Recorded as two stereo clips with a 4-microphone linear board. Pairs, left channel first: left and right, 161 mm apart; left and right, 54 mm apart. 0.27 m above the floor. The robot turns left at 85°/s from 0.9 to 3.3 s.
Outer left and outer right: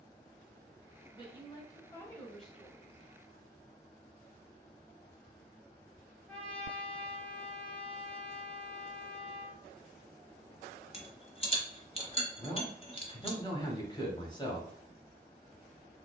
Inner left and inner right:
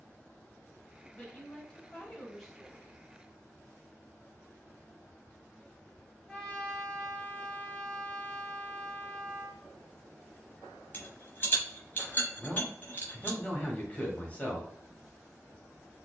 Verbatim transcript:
But you like to cry over stuff. Well, I don't know how you could myself.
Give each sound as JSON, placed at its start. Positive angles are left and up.
{"t": 1.1, "sound": "a woman speaking", "side_deg": 25, "distance_m": 1.3}
{"t": 6.3, "sound": "a trumpet", "side_deg": 5, "distance_m": 1.0}
{"t": 10.9, "sound": "a rattle", "side_deg": 35, "distance_m": 1.0}
{"t": 12.4, "sound": "a man speaking", "side_deg": 25, "distance_m": 1.3}